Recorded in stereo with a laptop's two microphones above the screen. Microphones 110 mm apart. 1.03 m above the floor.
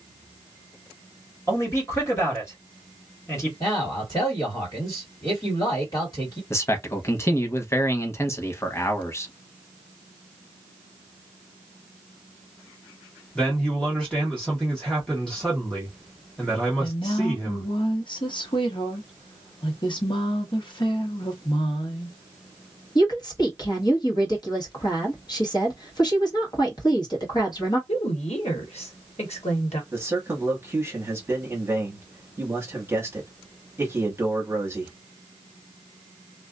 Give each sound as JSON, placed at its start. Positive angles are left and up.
{"t": 1.5, "sound": "a man speaking", "side_deg": 25, "distance_m": 1.6}
{"t": 3.6, "sound": "a man speaking", "side_deg": 45, "distance_m": 1.6}
{"t": 6.5, "sound": "a man speaking", "side_deg": 25, "distance_m": 0.7}
{"t": 13.3, "sound": "a man speaking", "side_deg": 5, "distance_m": 0.8}
{"t": 16.8, "sound": "a woman speaking", "side_deg": 50, "distance_m": 0.8}
{"t": 22.9, "sound": "a woman speaking", "side_deg": 40, "distance_m": 1.1}
{"t": 27.9, "sound": "a woman speaking", "side_deg": 80, "distance_m": 1.1}
{"t": 29.9, "sound": "a man speaking", "side_deg": -20, "distance_m": 1.1}